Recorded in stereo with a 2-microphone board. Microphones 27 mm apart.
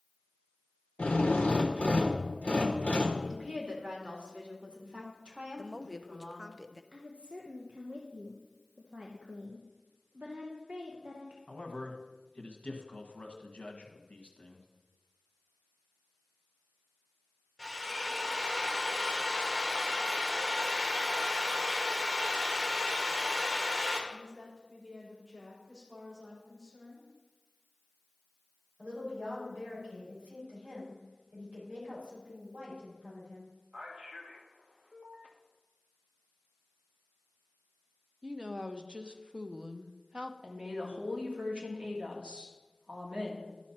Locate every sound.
1.0 s a drill: 55° left (ahead or behind), 1.1 m
3.2 s a woman speaking: 45° right (ahead or behind), 1.9 m
5.6 s a woman speaking: 5° right (ahead or behind), 0.5 m
6.9 s a woman speaking: 60° right (ahead or behind), 0.9 m
11.5 s a man speaking: 55° left (ahead or behind), 1.3 m
17.6 s a drill: 30° right (ahead or behind), 1.4 m
24.1 s a woman speaking: 20° right (ahead or behind), 3.5 m
28.8 s a woman speaking: 75° right (ahead or behind), 5 m
33.7 s a man speaking: 50° right (ahead or behind), 1.6 m
38.2 s a woman speaking: 35° right (ahead or behind), 0.6 m
40.4 s a woman speaking: 50° right (ahead or behind), 1.6 m